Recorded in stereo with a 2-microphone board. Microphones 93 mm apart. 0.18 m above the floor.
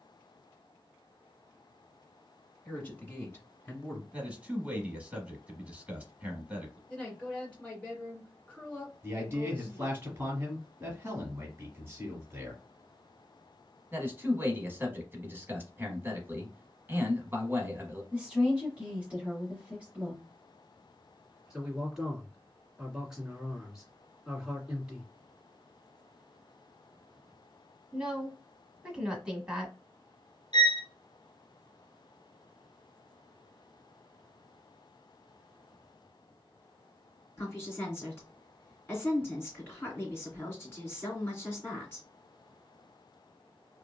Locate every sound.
2.6 s a man speaking: 20° left (ahead or behind), 1.5 m; by 4.0 s 30° left (ahead or behind), 1.2 m
4.1 s a man speaking: 15° right (ahead or behind), 1.0 m
6.9 s a woman speaking: 15° left (ahead or behind), 1.9 m
9.0 s a man speaking: 30° right (ahead or behind), 1.7 m
13.9 s a man speaking: 25° right (ahead or behind), 1.0 m
18.1 s a woman speaking: 15° right (ahead or behind), 1.3 m
21.5 s a man speaking: 5° right (ahead or behind), 1.8 m
27.9 s a woman speaking: 10° right (ahead or behind), 1.1 m
30.5 s a violin: 70° left (ahead or behind), 0.6 m
37.4 s a woman speaking: 30° left (ahead or behind), 2 m